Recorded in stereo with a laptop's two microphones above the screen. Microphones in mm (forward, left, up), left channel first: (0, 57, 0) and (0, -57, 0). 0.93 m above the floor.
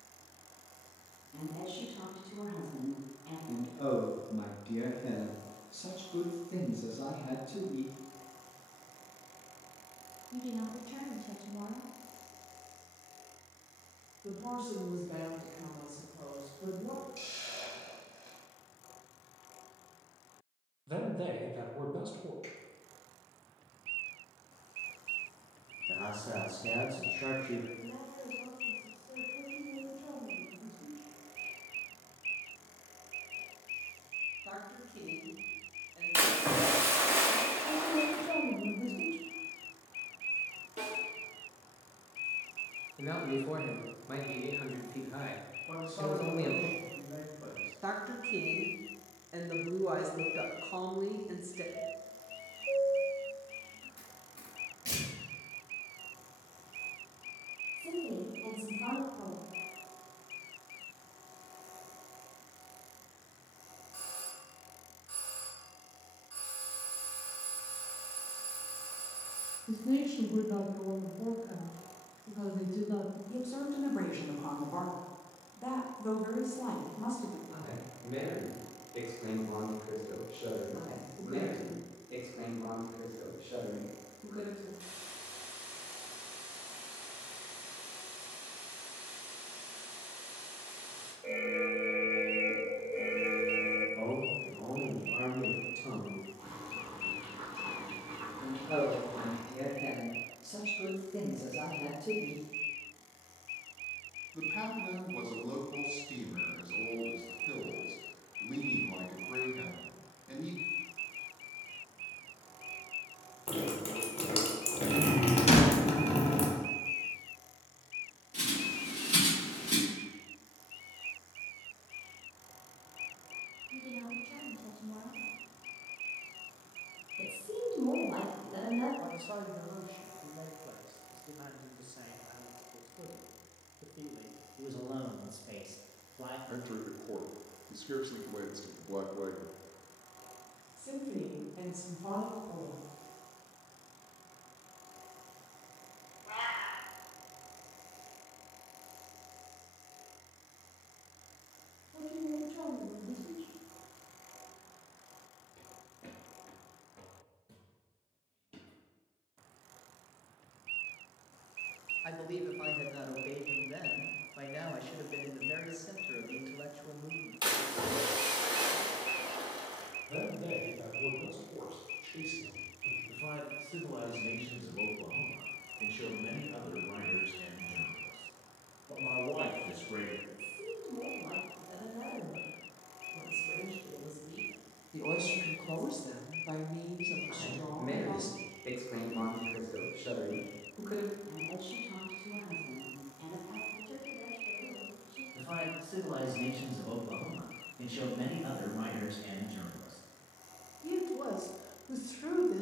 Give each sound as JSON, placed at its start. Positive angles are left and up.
{"t": 1.3, "sound": "a woman speaking", "side_deg": -25, "distance_m": 1.6}
{"t": 3.5, "sound": "a man speaking", "side_deg": 55, "distance_m": 1.3}
{"t": 10.3, "sound": "a woman speaking", "side_deg": -40, "distance_m": 0.7}
{"t": 14.2, "sound": "a woman speaking", "side_deg": -50, "distance_m": 1.1}
{"t": 17.2, "sound": "a hiss", "side_deg": 30, "distance_m": 0.9}
{"t": 20.9, "sound": "a man speaking", "side_deg": -40, "distance_m": 0.7}
{"t": 22.4, "sound": "a finger snap", "side_deg": -70, "distance_m": 1.9}
{"t": 25.9, "sound": "a man speaking", "side_deg": -25, "distance_m": 0.6}
{"t": 27.8, "sound": "a woman speaking", "side_deg": 55, "distance_m": 0.8}
{"t": 29.3, "sound": "a man speaking", "side_deg": -35, "distance_m": 1.5}
{"t": 34.5, "sound": "a woman speaking", "side_deg": -60, "distance_m": 1.3}
{"t": 36.1, "sound": "a splash", "side_deg": -20, "distance_m": 0.7}
{"t": 37.7, "sound": "a man speaking", "side_deg": 25, "distance_m": 0.8}
{"t": 40.8, "sound": "a snare drum", "side_deg": -75, "distance_m": 1.0}
{"t": 43.0, "sound": "a man speaking", "side_deg": 20, "distance_m": 0.5}
{"t": 45.7, "sound": "a man speaking", "side_deg": 5, "distance_m": 1.1}
{"t": 47.8, "sound": "a woman speaking", "side_deg": -20, "distance_m": 0.6}
{"t": 51.7, "sound": "a chime", "side_deg": 50, "distance_m": 0.6}
{"t": 54.9, "sound": "tearing paper", "side_deg": -30, "distance_m": 1.1}
{"t": 57.8, "sound": "a woman speaking", "side_deg": -20, "distance_m": 1.9}
{"t": 63.9, "sound": "a doorbell", "side_deg": 20, "distance_m": 1.2}
{"t": 69.7, "sound": "a woman speaking", "side_deg": 30, "distance_m": 0.7}
{"t": 73.3, "sound": "a woman speaking", "side_deg": 20, "distance_m": 0.9}
{"t": 77.5, "sound": "a man speaking", "side_deg": -60, "distance_m": 1.9}
{"t": 80.7, "sound": "a man speaking", "side_deg": -45, "distance_m": 1.4}
{"t": 84.8, "sound": "a hiss", "side_deg": -10, "distance_m": 1.0}
{"t": 91.2, "sound": "an alarm", "side_deg": 5, "distance_m": 0.9}
{"t": 94.0, "sound": "a man speaking", "side_deg": -25, "distance_m": 1.0}
{"t": 96.4, "sound": "boiling", "side_deg": -60, "distance_m": 1.5}
{"t": 98.4, "sound": "a man speaking", "side_deg": 0, "distance_m": 1.0}
{"t": 104.3, "sound": "a man speaking", "side_deg": -10, "distance_m": 0.8}
{"t": 113.5, "sound": "dripping", "side_deg": 55, "distance_m": 0.9}
{"t": 115.5, "sound": "a door slam", "side_deg": 65, "distance_m": 0.8}
{"t": 118.3, "sound": "a bird", "side_deg": -80, "distance_m": 1.5}
{"t": 123.7, "sound": "a woman speaking", "side_deg": -40, "distance_m": 1.2}
{"t": 127.2, "sound": "a woman speaking", "side_deg": -45, "distance_m": 1.2}
{"t": 129.0, "sound": "a man speaking", "side_deg": -40, "distance_m": 0.7}
{"t": 134.6, "sound": "a man speaking", "side_deg": -30, "distance_m": 0.7}
{"t": 136.5, "sound": "a man speaking", "side_deg": -35, "distance_m": 0.6}
{"t": 140.8, "sound": "a woman speaking", "side_deg": -50, "distance_m": 1.9}
{"t": 146.3, "sound": "a cat meowing", "side_deg": 50, "distance_m": 0.9}
{"t": 151.9, "sound": "a man speaking", "side_deg": -55, "distance_m": 1.4}
{"t": 155.6, "sound": "footsteps", "side_deg": 30, "distance_m": 1.2}
{"t": 162.0, "sound": "a man speaking", "side_deg": 0, "distance_m": 0.5}
{"t": 167.4, "sound": "a splash", "side_deg": -40, "distance_m": 0.7}
{"t": 170.1, "sound": "a man speaking", "side_deg": -70, "distance_m": 1.8}
{"t": 173.1, "sound": "a man speaking", "side_deg": 65, "distance_m": 0.7}
{"t": 178.9, "sound": "a man speaking", "side_deg": 60, "distance_m": 1.3}
{"t": 180.3, "sound": "a woman speaking", "side_deg": -45, "distance_m": 1.5}
{"t": 184.9, "sound": "a woman speaking", "side_deg": 40, "distance_m": 0.6}
{"t": 187.3, "sound": "a man speaking", "side_deg": 20, "distance_m": 0.9}
{"t": 191.3, "sound": "a woman speaking", "side_deg": -30, "distance_m": 0.9}
{"t": 193.7, "sound": "a woman speaking", "side_deg": 10, "distance_m": 1.4}
{"t": 195.3, "sound": "a man speaking", "side_deg": -35, "distance_m": 1.2}
{"t": 200.8, "sound": "a woman speaking", "side_deg": 30, "distance_m": 0.7}